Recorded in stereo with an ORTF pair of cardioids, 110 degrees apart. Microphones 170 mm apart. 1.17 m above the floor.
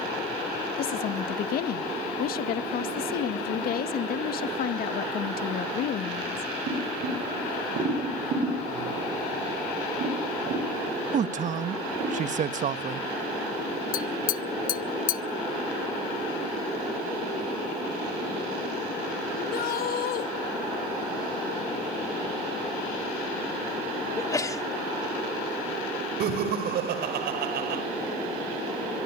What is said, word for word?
This is only the beginning. We shall get across the sea in a few days, and then we shall find out what going to Europe really means. Oh, Tom, she said softly. No!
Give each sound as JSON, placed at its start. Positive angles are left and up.
{"t": 0.8, "sound": "a woman speaking", "azimuth_deg": 65, "distance_m": 1.8}
{"t": 6.7, "sound": "boiling", "azimuth_deg": -65, "distance_m": 7.0}
{"t": 11.1, "sound": "a man speaking", "azimuth_deg": -45, "distance_m": 1.4}
{"t": 13.9, "sound": "tapping", "azimuth_deg": 60, "distance_m": 0.9}
{"t": 19.3, "sound": "a shout", "azimuth_deg": 65, "distance_m": 5.5}
{"t": 24.2, "sound": "a sneeze", "azimuth_deg": 20, "distance_m": 3.0}
{"t": 26.2, "sound": "laughter", "azimuth_deg": -70, "distance_m": 4.5}